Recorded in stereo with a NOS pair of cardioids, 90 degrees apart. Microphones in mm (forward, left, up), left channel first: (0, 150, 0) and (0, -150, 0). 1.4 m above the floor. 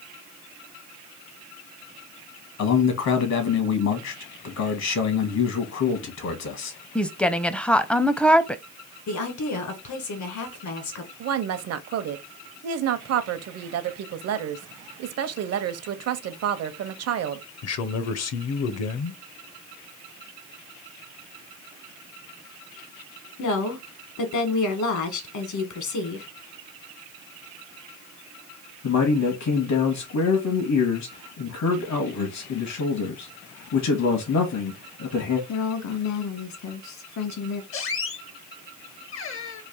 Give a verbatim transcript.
Along the crowded avenue we marched, the guards showing unusual cruelty towards us. He's getting it hot on the carpet. The idea of placing a half-mask of... One must not quote it. It is not proper to read other people's letters, especially letters to a trusted father from a child. I shall never see you again? No, but then we are lodged, as you perceive. The mighty neck came down square from the ears and curved outwards into shoulders, which had lost nothing at the hand. They're all gone mad on these coasts, French and Rip.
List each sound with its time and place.
2.6 s a man speaking: 60° left, 1.2 m
7.0 s a woman speaking: 5° left, 0.5 m
9.1 s a woman speaking: 70° left, 1.7 m
11.2 s a woman speaking: 55° right, 0.7 m
17.6 s a man speaking: 55° left, 0.7 m
23.4 s a woman speaking: 70° left, 1.6 m
28.8 s a man speaking: 65° left, 1.3 m
35.5 s a woman speaking: 60° left, 1.3 m
37.7 s a squeak: 45° left, 0.7 m